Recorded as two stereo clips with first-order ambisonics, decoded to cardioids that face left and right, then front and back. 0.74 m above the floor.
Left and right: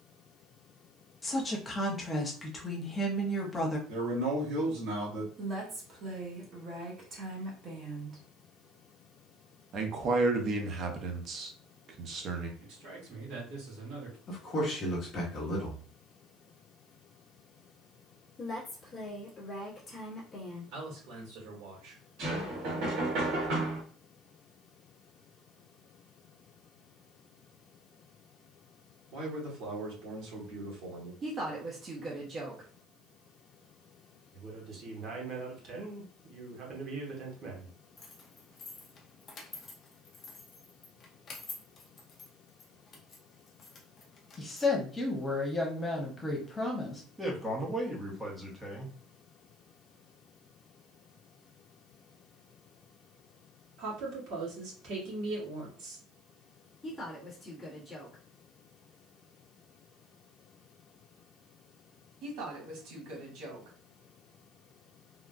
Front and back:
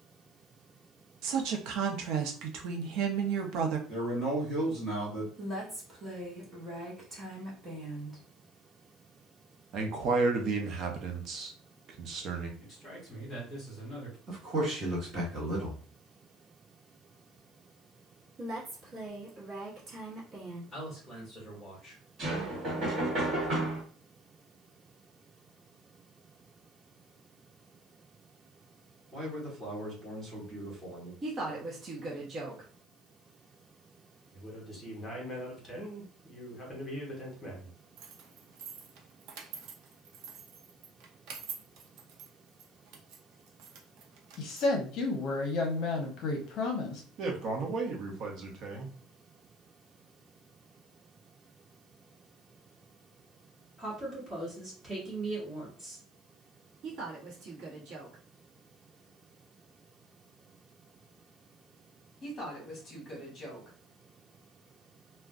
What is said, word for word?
Such a contrast between him and your brother. There were no hills now that... Let's play Ragtime Band. I inquired of the inhabitants concerning... It strikes me that this is another... Of course she looks back a little. Let's play Ragtime Band. Alice glanced at her watch. Why were the flowers born so beautiful? And he thought it was too good a joke. You would have deceived nine men out of ten. You happen to be the tenth man. He said you were a young man of great promise. They have gone away, replied Zutang. Hopper proposes taking me at once. He thought it was too good a joke. He thought it was too good a joke.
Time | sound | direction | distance
1.2 | a woman speaking | 165° left | 0.7 m
3.9 | a man speaking | 95° right | 1.9 m
5.4 | a woman speaking | 110° right | 1.0 m
9.7 | a man speaking | 135° right | 0.6 m
12.6 | a man speaking | 75° right | 2.0 m
14.3 | a man speaking | 125° left | 1.2 m
18.4 | a woman speaking | 145° left | 1.2 m
20.7 | a man speaking | 90° right | 1.7 m
22.2 | knocking | 115° right | 1.6 m
29.1 | a man speaking | 95° right | 1.8 m
31.2 | a woman speaking | 130° right | 0.6 m
34.3 | a man speaking | 70° right | 0.9 m
38.0 | keys jangling | 155° left | 0.6 m
44.4 | a woman speaking | 20° left | 0.7 m
47.2 | a man speaking | 175° right | 0.8 m
53.8 | a woman speaking | 110° right | 1.7 m
56.8 | a woman speaking | 170° left | 1.5 m
62.2 | a woman speaking | 70° right | 1.7 m